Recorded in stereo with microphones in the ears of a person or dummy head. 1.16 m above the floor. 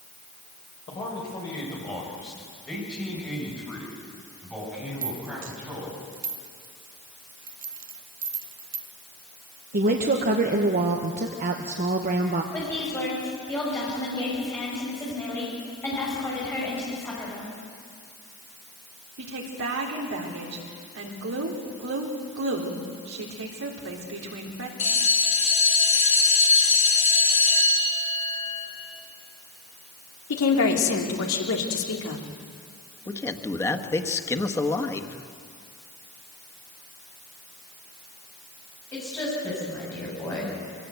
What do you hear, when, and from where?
0.9 s a man speaking: 25° left (ahead or behind), 5.5 m; by 6.0 s 5° right (ahead or behind), 8.5 m
5.0 s a rattle: 40° right (ahead or behind), 0.8 m
9.7 s a woman speaking: 40° right (ahead or behind), 1.2 m
12.5 s a woman speaking: 10° left (ahead or behind), 6 m
19.2 s a woman speaking: 65° right (ahead or behind), 3.5 m
24.8 s a bell: 35° left (ahead or behind), 4.5 m
30.3 s a woman speaking: 65° left (ahead or behind), 2.5 m
33.1 s a man speaking: 10° left (ahead or behind), 1.3 m
38.9 s a woman speaking: 15° left (ahead or behind), 8 m